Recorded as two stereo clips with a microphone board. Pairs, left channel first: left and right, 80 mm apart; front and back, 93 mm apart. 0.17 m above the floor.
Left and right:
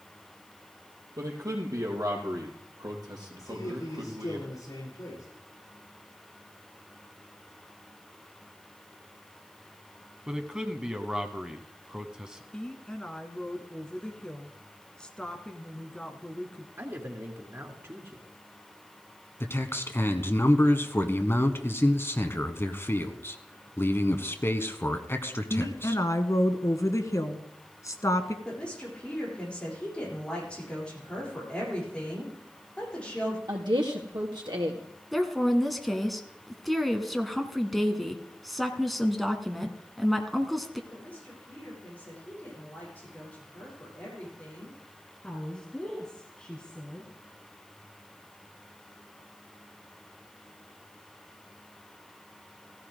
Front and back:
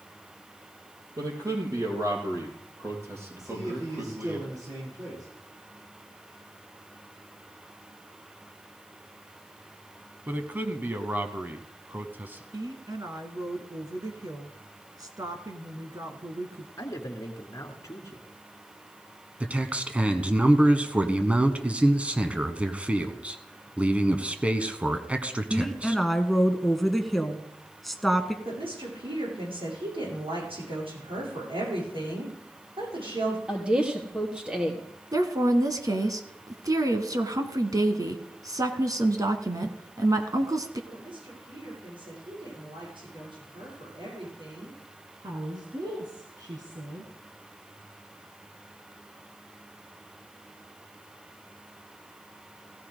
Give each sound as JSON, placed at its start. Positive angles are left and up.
{"t": 1.2, "sound": "a man speaking", "azimuth_deg": -135, "distance_m": 5.0}
{"t": 3.4, "sound": "a man speaking", "azimuth_deg": 135, "distance_m": 8.0}
{"t": 10.3, "sound": "a man speaking", "azimuth_deg": -155, "distance_m": 1.2}
{"t": 12.5, "sound": "a woman speaking", "azimuth_deg": 165, "distance_m": 1.6}
{"t": 16.8, "sound": "a man speaking", "azimuth_deg": -45, "distance_m": 2.0}
{"t": 19.4, "sound": "a man speaking", "azimuth_deg": 115, "distance_m": 1.2}
{"t": 25.5, "sound": "a woman speaking", "azimuth_deg": 90, "distance_m": 1.3}
{"t": 28.4, "sound": "a woman speaking", "azimuth_deg": 165, "distance_m": 8.5}
{"t": 33.5, "sound": "a woman speaking", "azimuth_deg": -100, "distance_m": 3.5}
{"t": 35.1, "sound": "a woman speaking", "azimuth_deg": 180, "distance_m": 1.3}
{"t": 40.9, "sound": "a woman speaking", "azimuth_deg": 160, "distance_m": 7.5}
{"t": 45.2, "sound": "a woman speaking", "azimuth_deg": 165, "distance_m": 2.0}